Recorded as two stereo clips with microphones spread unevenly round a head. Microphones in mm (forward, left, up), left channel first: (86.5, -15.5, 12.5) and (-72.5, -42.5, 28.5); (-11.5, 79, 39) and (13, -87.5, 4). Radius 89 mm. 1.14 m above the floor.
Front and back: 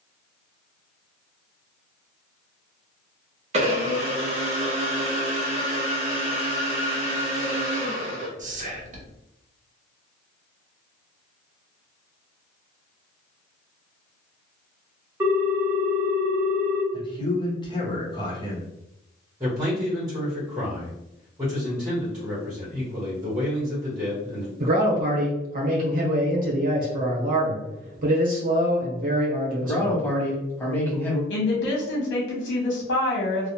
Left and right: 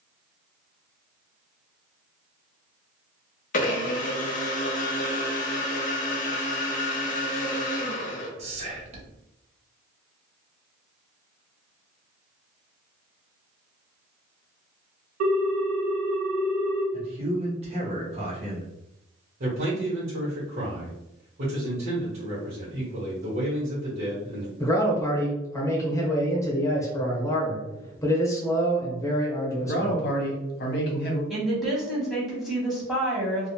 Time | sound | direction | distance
3.5 | a blender | 135° left | 0.5 m
8.4 | whispering | 130° right | 0.8 m
15.2 | a ringtone | 95° right | 1.2 m
16.9 | a man speaking | 45° right | 1.1 m
19.4 | a man speaking | 95° right | 1.2 m
24.6 | a man speaking | 175° left | 0.9 m
29.6 | a man speaking | 80° left | 0.8 m
31.3 | a woman speaking | 5° left | 0.9 m